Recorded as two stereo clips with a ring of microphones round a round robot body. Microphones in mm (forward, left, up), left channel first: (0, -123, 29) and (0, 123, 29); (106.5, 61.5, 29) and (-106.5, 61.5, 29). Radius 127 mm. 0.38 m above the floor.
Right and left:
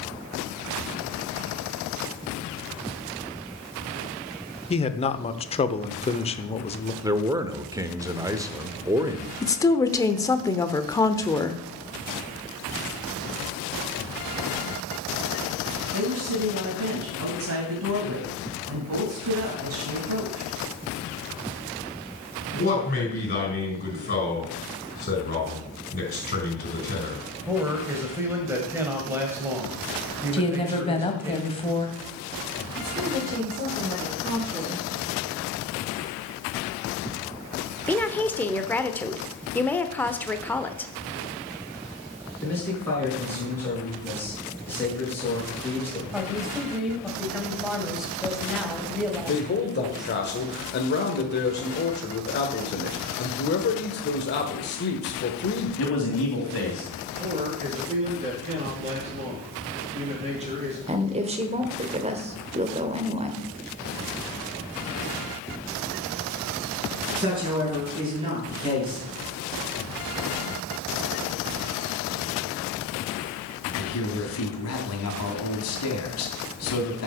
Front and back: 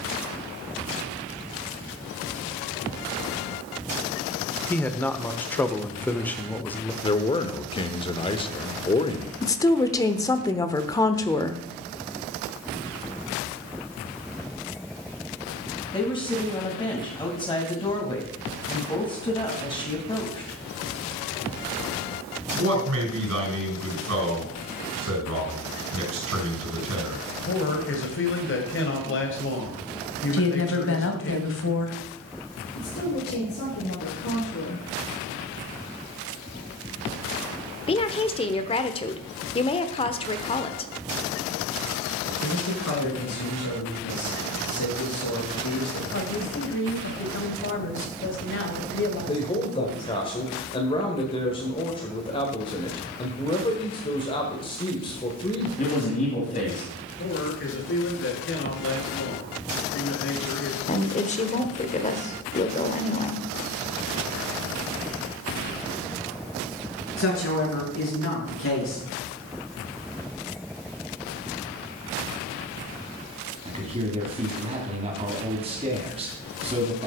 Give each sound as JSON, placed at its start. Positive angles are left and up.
{"t": 4.7, "sound": "a man speaking", "azimuth_deg": -70, "distance_m": 0.8}
{"t": 7.0, "sound": "a man speaking", "azimuth_deg": 30, "distance_m": 0.9}
{"t": 9.4, "sound": "a woman speaking", "azimuth_deg": -40, "distance_m": 0.8}
{"t": 15.9, "sound": "a woman speaking", "azimuth_deg": 65, "distance_m": 2.0}
{"t": 22.5, "sound": "a man speaking", "azimuth_deg": -145, "distance_m": 5.5}
{"t": 27.5, "sound": "a man speaking", "azimuth_deg": 10, "distance_m": 2.0}
{"t": 30.3, "sound": "a woman speaking", "azimuth_deg": -25, "distance_m": 1.9}
{"t": 32.8, "sound": "a woman speaking", "azimuth_deg": 15, "distance_m": 6.0}
{"t": 37.9, "sound": "a woman speaking", "azimuth_deg": -15, "distance_m": 0.9}
{"t": 42.4, "sound": "a man speaking", "azimuth_deg": -10, "distance_m": 6.5}
{"t": 46.1, "sound": "a woman speaking", "azimuth_deg": 5, "distance_m": 2.5}
{"t": 49.3, "sound": "a man speaking", "azimuth_deg": -60, "distance_m": 1.4}
{"t": 55.8, "sound": "a man speaking", "azimuth_deg": -60, "distance_m": 3.0}
{"t": 57.2, "sound": "a man speaking", "azimuth_deg": 25, "distance_m": 6.0}
{"t": 60.9, "sound": "a woman speaking", "azimuth_deg": 40, "distance_m": 1.5}
{"t": 67.2, "sound": "a man speaking", "azimuth_deg": 20, "distance_m": 6.5}
{"t": 73.7, "sound": "a man speaking", "azimuth_deg": -115, "distance_m": 3.0}